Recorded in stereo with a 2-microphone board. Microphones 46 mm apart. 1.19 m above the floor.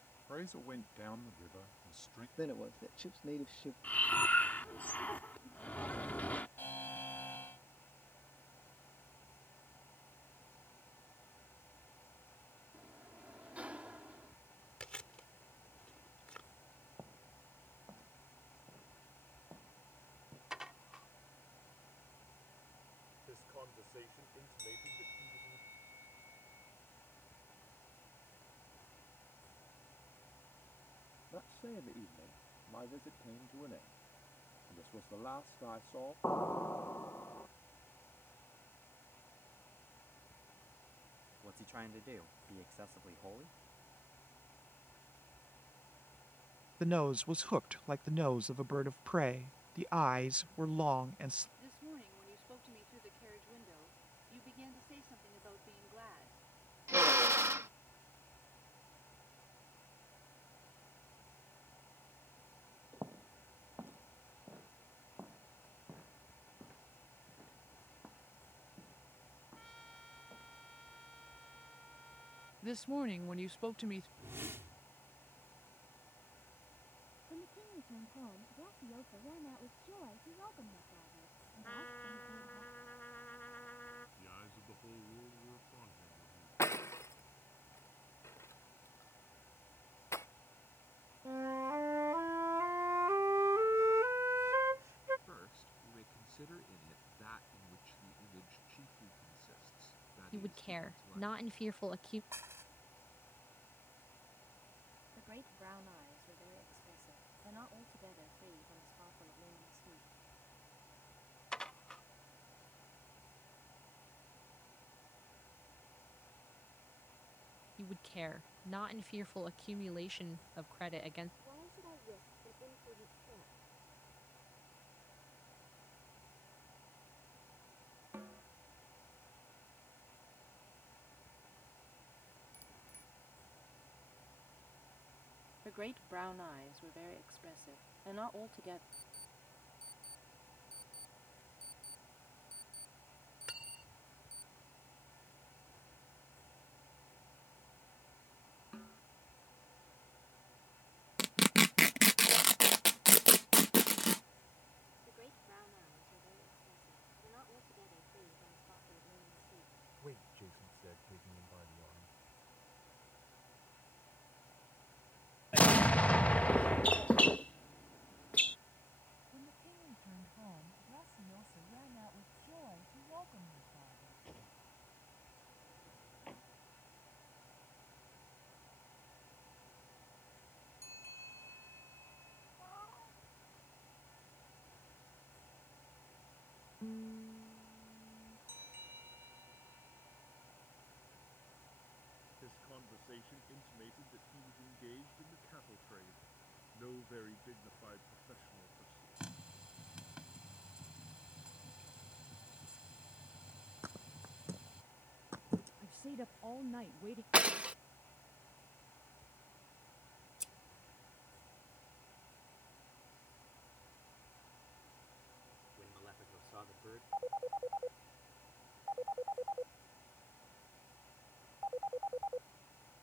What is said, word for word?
Fraser went down the river and string. Then it was that ship's native ship. This conversation intimated that he was in That same evening, my visit came to an end, and this was the last I saw. What's he trying to do? Be excessively holy? The nose was hooked like the nose of a bird of prey. The eyes were long and... This morning, when you spoke to me through the carriage window, you began to say something about being glad. This morning, when you spoke to me... Th when the king returned home, Graciosa ran out with joy to welcome her father, and asked him if he would have... The eyes of the whole world were upon him. First, we may consider in it that in which the image chiefly consists. That he would care, not in fearful acute... The great brown eyes were very expressive, but not altogether free from the sparkle of luminous heat. He would care, not in fearful accumulation of credit against... Why should I risk an imprudent step? Her great brown eyes were very expressive, and not altogether... The great brown eyes were very expressive, and not altogether free from the sparkle of luminous heat. Wait, Jason said, taking him by the arm. When the king returned home, Graciosa ran out with joy to welcome her father. This conversation intimated that he was engaged in the cattle trade, no very dignified professional pursuit. I've stayed up all night waiting. When Malefico saw the bird...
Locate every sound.
0.3 s a man speaking: 65° left (ahead or behind); by 2.3 s 5° left (ahead or behind)
2.4 s a man speaking: 25° left (ahead or behind)
3.8 s breathing: 35° left (ahead or behind)
6.6 s a buzzer: 55° left (ahead or behind)
12.7 s a sliding door: 30° right (ahead or behind)
14.8 s chewing: 20° left (ahead or behind)
17.0 s footsteps: 60° right (ahead or behind); by 20.4 s 55° right (ahead or behind)
20.5 s dishes clattering: 15° right (ahead or behind)
23.3 s a man speaking: 80° right
24.6 s a bell: 75° right (ahead or behind)
31.3 s a man speaking: 55° left (ahead or behind)
36.2 s an explosion: 65° left (ahead or behind)
41.4 s a man speaking: 60° right (ahead or behind)
46.8 s a man speaking: 25° right (ahead or behind)
51.6 s a woman speaking: 30° right (ahead or behind)
56.9 s a drill: 75° right (ahead or behind)
62.9 s footsteps: 55° right (ahead or behind); by 70.5 s 20° right (ahead or behind)
69.5 s a trumpet: 10° left (ahead or behind)
72.6 s a woman speaking: 10° left (ahead or behind)
74.2 s a whoosh: 65° right (ahead or behind)
77.3 s a woman speaking: 20° left (ahead or behind)
81.6 s a trumpet: 35° left (ahead or behind)
84.2 s a man speaking: 35° left (ahead or behind)
86.6 s breaking glass: 80° left
91.2 s a flute: 75° right (ahead or behind)
95.3 s a man speaking: 25° left (ahead or behind)
100.3 s a woman speaking: 15° left (ahead or behind)
102.3 s dishes clattering: 65° right (ahead or behind)
105.2 s a woman speaking: 80° right
111.5 s dishes clattering: 15° left (ahead or behind)
117.8 s a woman speaking: centre (ahead or behind)
121.4 s a woman speaking: 85° right
128.1 s a snare drum: 60° right (ahead or behind)
132.5 s a bicycle bell: 60° left (ahead or behind)
135.7 s a woman speaking: 30° right (ahead or behind)
138.9 s an alarm: 15° left (ahead or behind)
143.5 s cutlery clinking: 20° right (ahead or behind)
148.7 s a snare drum: 10° left (ahead or behind)
151.2 s tearing paper: centre (ahead or behind)
155.1 s a woman speaking: 25° right (ahead or behind)
160.0 s a man speaking: 60° right (ahead or behind)
165.5 s an explosion: 35° left (ahead or behind)
166.8 s a squeak: 30° left (ahead or behind)
169.3 s a woman speaking: 80° right
174.2 s a drawer: 20° left (ahead or behind)
180.8 s a bell: 80° left
182.6 s a cat meowing: 50° left (ahead or behind)
186.8 s a guitar: 75° left (ahead or behind)
188.5 s a bell: 55° right (ahead or behind)
192.4 s a man speaking: 25° left (ahead or behind)
199.2 s a running tap: 20° right (ahead or behind)
203.8 s a thud: 65° right (ahead or behind)
205.8 s a woman speaking: 40° right (ahead or behind)
207.3 s breaking glass: 25° right (ahead or behind)
210.4 s scissors: 10° right (ahead or behind)
215.8 s a man speaking: 35° right (ahead or behind)
217.1 s a phone ringing: 70° right (ahead or behind)